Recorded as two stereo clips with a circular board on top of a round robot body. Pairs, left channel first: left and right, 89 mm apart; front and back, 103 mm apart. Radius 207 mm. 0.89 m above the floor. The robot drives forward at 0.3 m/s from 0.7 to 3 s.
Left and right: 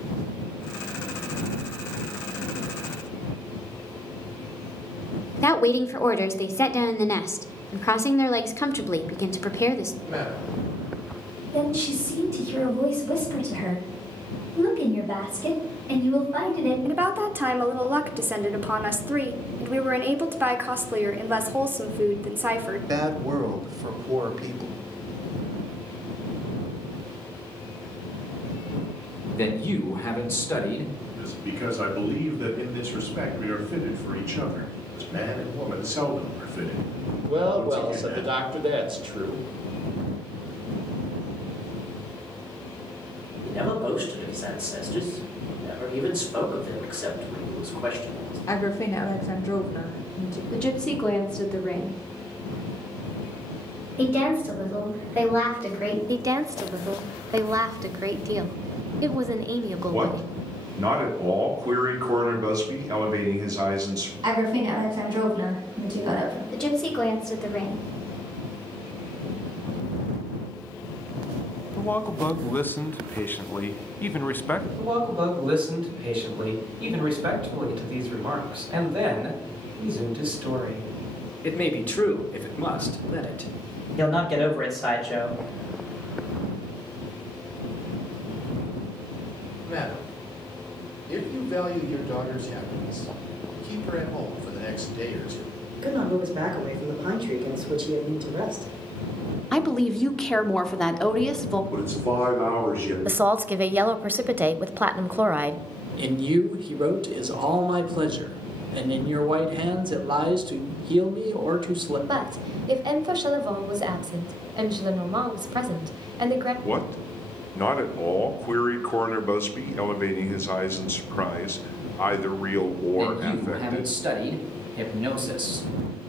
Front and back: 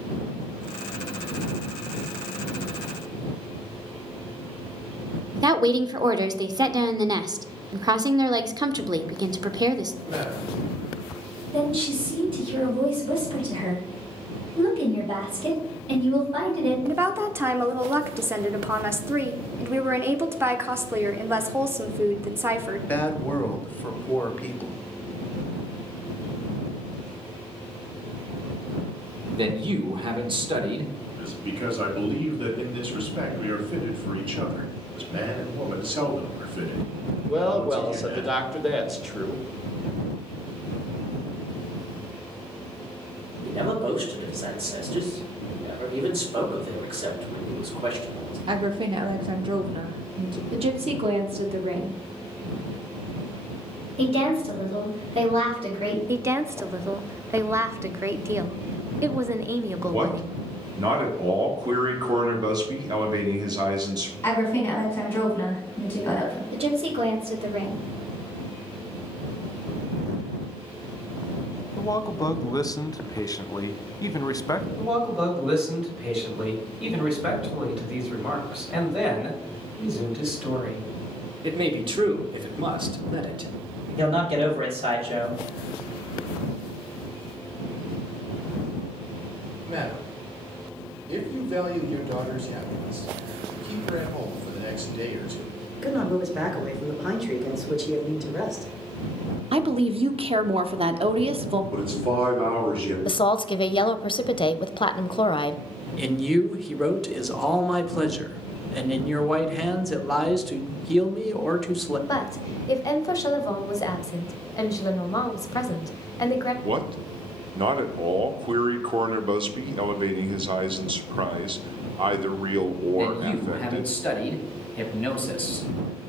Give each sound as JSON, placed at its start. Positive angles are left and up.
{"t": 5.4, "sound": "a woman speaking", "azimuth_deg": 140, "distance_m": 0.7}
{"t": 10.1, "sound": "a man speaking", "azimuth_deg": -140, "distance_m": 3.5}
{"t": 11.5, "sound": "a woman speaking", "azimuth_deg": -145, "distance_m": 3.5}
{"t": 16.9, "sound": "a woman speaking", "azimuth_deg": -135, "distance_m": 1.0}
{"t": 22.9, "sound": "a man speaking", "azimuth_deg": -65, "distance_m": 1.0}
{"t": 29.4, "sound": "a man speaking", "azimuth_deg": 150, "distance_m": 1.3}
{"t": 31.2, "sound": "a man speaking", "azimuth_deg": -150, "distance_m": 1.8}
{"t": 37.3, "sound": "a woman speaking", "azimuth_deg": -90, "distance_m": 1.2}
{"t": 43.5, "sound": "a man speaking", "azimuth_deg": -165, "distance_m": 3.5}
{"t": 48.5, "sound": "a woman speaking", "azimuth_deg": 145, "distance_m": 0.5}
{"t": 50.5, "sound": "a woman speaking", "azimuth_deg": 165, "distance_m": 0.7}
{"t": 54.0, "sound": "a woman speaking", "azimuth_deg": -160, "distance_m": 3.0}
{"t": 56.1, "sound": "a woman speaking", "azimuth_deg": -125, "distance_m": 0.7}
{"t": 59.9, "sound": "a man speaking", "azimuth_deg": -135, "distance_m": 1.2}
{"t": 64.2, "sound": "a woman speaking", "azimuth_deg": -65, "distance_m": 2.0}
{"t": 66.5, "sound": "a woman speaking", "azimuth_deg": 170, "distance_m": 1.6}
{"t": 71.8, "sound": "a man speaking", "azimuth_deg": 30, "distance_m": 0.6}
{"t": 74.8, "sound": "a man speaking", "azimuth_deg": -100, "distance_m": 3.0}
{"t": 81.4, "sound": "a man speaking", "azimuth_deg": 155, "distance_m": 1.3}
{"t": 84.0, "sound": "a man speaking", "azimuth_deg": 180, "distance_m": 2.5}
{"t": 89.7, "sound": "a man speaking", "azimuth_deg": 160, "distance_m": 2.0}
{"t": 95.8, "sound": "a man speaking", "azimuth_deg": -95, "distance_m": 1.6}
{"t": 99.5, "sound": "a woman speaking", "azimuth_deg": 170, "distance_m": 0.6}
{"t": 101.7, "sound": "a man speaking", "azimuth_deg": -150, "distance_m": 2.5}
{"t": 103.0, "sound": "a woman speaking", "azimuth_deg": -25, "distance_m": 0.5}
{"t": 106.0, "sound": "a man speaking", "azimuth_deg": -90, "distance_m": 0.8}
{"t": 112.1, "sound": "a woman speaking", "azimuth_deg": -55, "distance_m": 0.7}
{"t": 116.6, "sound": "a man speaking", "azimuth_deg": 150, "distance_m": 0.7}
{"t": 123.0, "sound": "a man speaking", "azimuth_deg": -75, "distance_m": 1.7}